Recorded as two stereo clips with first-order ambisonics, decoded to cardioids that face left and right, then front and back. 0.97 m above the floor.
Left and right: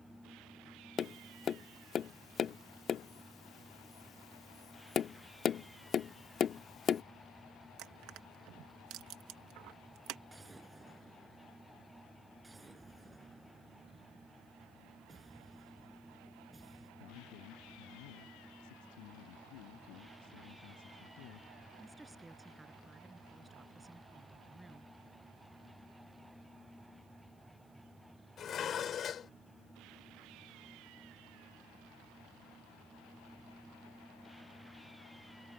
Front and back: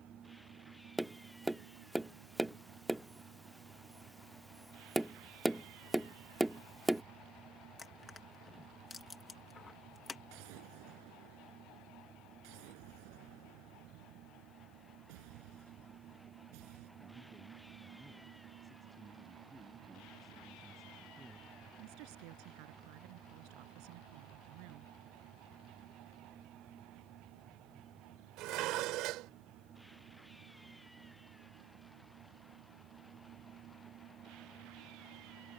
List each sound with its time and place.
1.0 s tapping: 100° left
7.8 s crushing: 75° right
10.3 s an explosion: 170° right
17.0 s a man speaking: 100° left
21.8 s a woman speaking: 175° right
28.4 s dishes clattering: 150° left